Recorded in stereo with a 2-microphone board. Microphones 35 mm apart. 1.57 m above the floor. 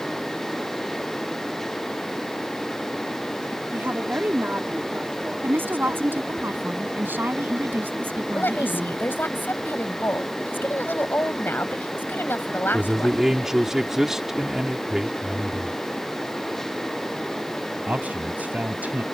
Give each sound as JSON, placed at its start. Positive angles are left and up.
{"t": 3.7, "sound": "a woman speaking", "side_deg": -70}
{"t": 5.4, "sound": "a woman speaking", "side_deg": -75}
{"t": 8.3, "sound": "a woman speaking", "side_deg": 85}
{"t": 12.7, "sound": "a man speaking", "side_deg": -15}
{"t": 17.9, "sound": "a man speaking", "side_deg": -50}